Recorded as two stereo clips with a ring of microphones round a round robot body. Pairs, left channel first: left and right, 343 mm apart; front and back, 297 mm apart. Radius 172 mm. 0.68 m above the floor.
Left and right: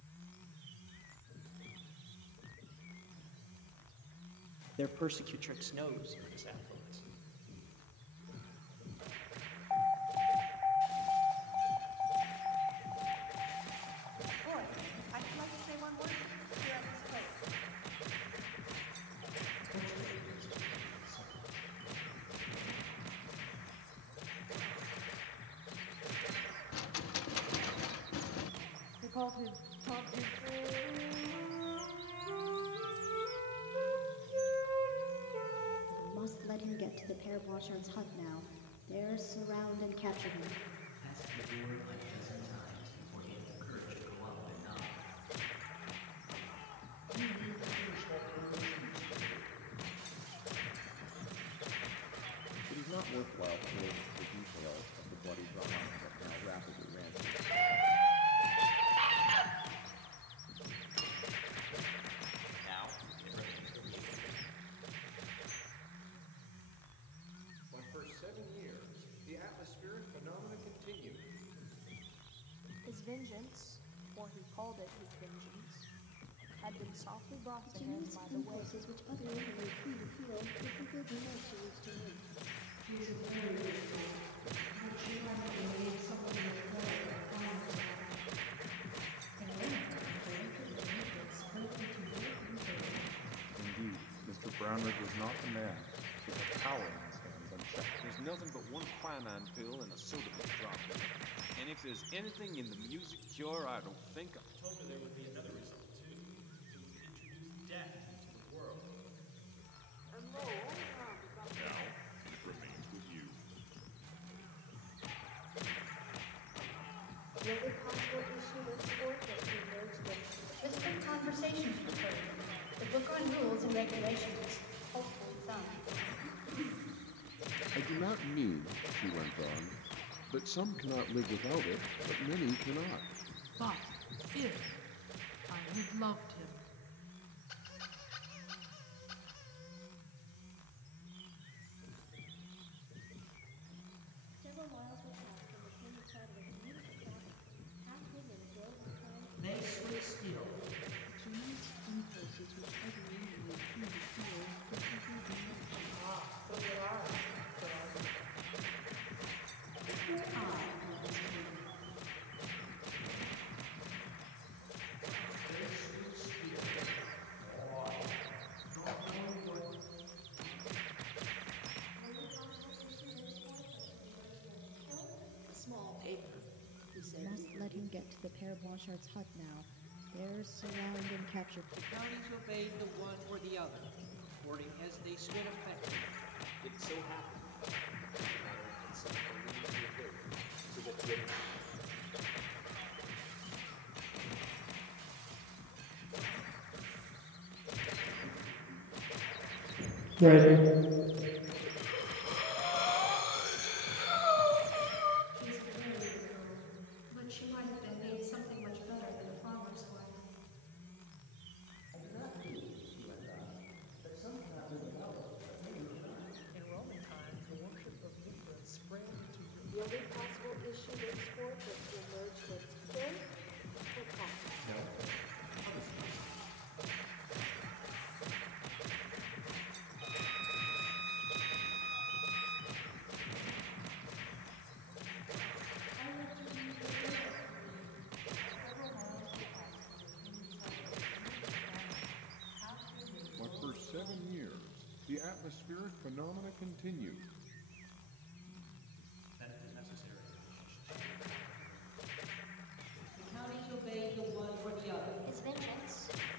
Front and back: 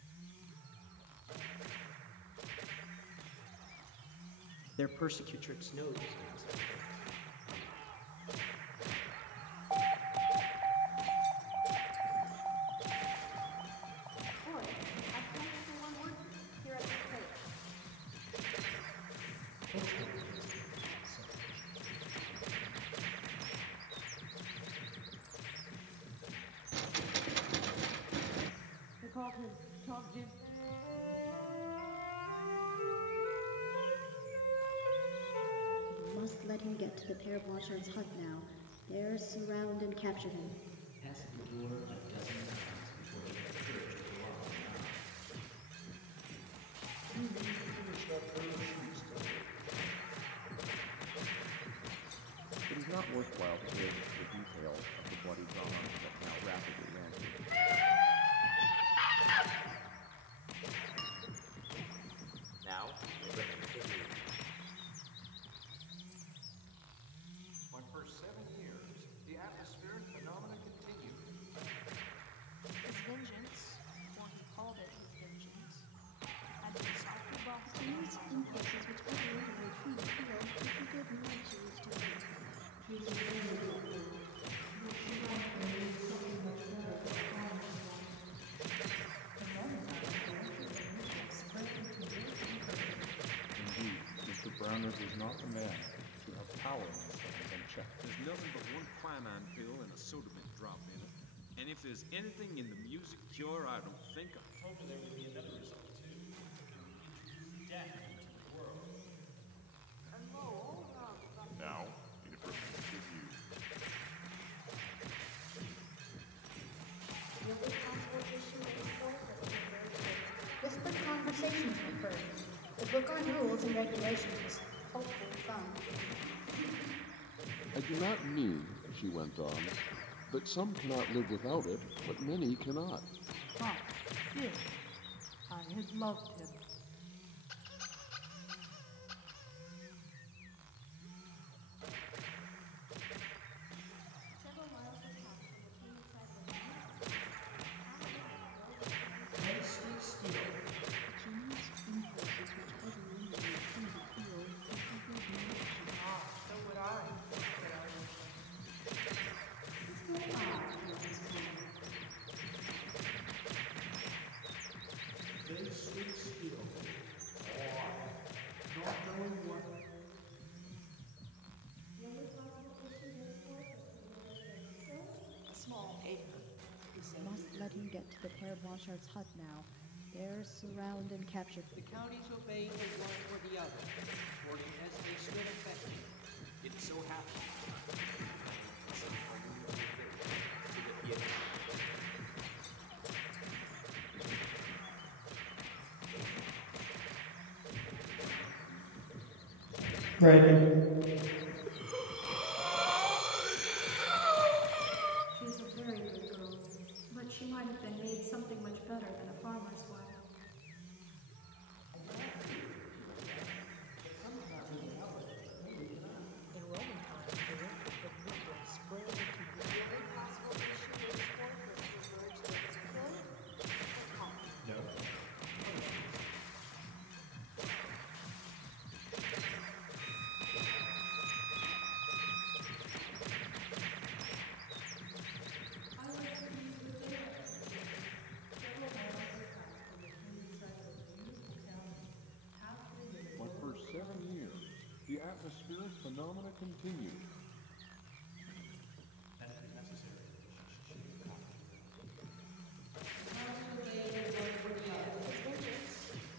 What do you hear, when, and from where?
4.8 s a man speaking: 30° left, 0.6 m; by 7.1 s 75° right, 3 m
9.7 s an alarm: 100° left, 1.1 m
14.4 s a woman speaking: 80° right, 2 m
19.7 s a man speaking: 135° left, 3 m
26.7 s a rattle: 135° left, 0.5 m
29.0 s a woman speaking: 95° right, 0.9 m
30.4 s a flute: 15° right, 3 m
35.9 s a woman speaking: 50° left, 1.4 m
41.0 s a man speaking: 65° left, 8.5 m
47.1 s a man speaking: 125° left, 4 m
52.7 s a man speaking: 145° left, 0.8 m
57.5 s a scream: 25° right, 0.8 m
61.0 s a bell: 85° right, 1.3 m
62.6 s a man speaking: 100° left, 3 m
67.7 s a man speaking: 155° right, 2.5 m
72.9 s a woman speaking: 10° right, 0.8 m
77.7 s a woman speaking: 160° left, 1.6 m
82.8 s a woman speaking: 125° right, 7.5 m
89.4 s a woman speaking: 160° right, 5 m
93.6 s a man speaking: 25° right, 1.1 m
98.0 s a man speaking: straight ahead, 0.7 m
104.5 s a man speaking: 35° right, 3 m
110.1 s a woman speaking: 175° left, 2 m
111.6 s a man speaking: 105° right, 1.1 m
117.4 s a woman speaking: 10° right, 2.5 m
120.6 s a woman speaking: 80° left, 3.5 m
126.2 s throat clearing: straight behind, 5.5 m
127.8 s a man speaking: 60° left, 0.5 m
133.6 s a woman speaking: 80° right, 0.9 m
137.5 s a squeak: 40° left, 1.9 m
144.4 s a woman speaking: 25° right, 1.9 m
149.4 s a man speaking: 145° left, 5.5 m
151.1 s a woman speaking: 140° left, 1.3 m
156.0 s a woman speaking: 165° right, 3 m
159.9 s a woman speaking: 45° right, 7.5 m
165.4 s a man speaking: 105° left, 7 m
168.9 s a microwave: 100° left, 3 m
172.0 s a woman speaking: 115° right, 6.5 m
175.5 s a woman speaking: 145° right, 2 m
177.0 s a woman speaking: 95° right, 0.5 m
181.8 s a man speaking: 45° right, 1.2 m
186.6 s a man speaking: 170° left, 2.5 m
191.3 s a clap: 175° right, 9 m
197.8 s writing: 20° right, 3.5 m
201.7 s breathing: 90° left, 1.8 m
205.3 s a woman speaking: 85° left, 8 m
211.9 s a man speaking: 25° left, 3.5 m
216.5 s a woman speaking: 105° left, 2.5 m
219.7 s a woman speaking: 10° left, 2 m
224.6 s a man speaking: 130° right, 2.5 m
230.0 s a violin: 150° right, 1.3 m
236.0 s a woman speaking: 165° left, 8.5 m
238.6 s a woman speaking: 55° left, 5 m
243.4 s a man speaking: 55° right, 0.6 m
249.4 s a man speaking: 40° right, 4 m
253.2 s a man speaking: straight behind, 9 m
255.3 s a woman speaking: 115° right, 1.6 m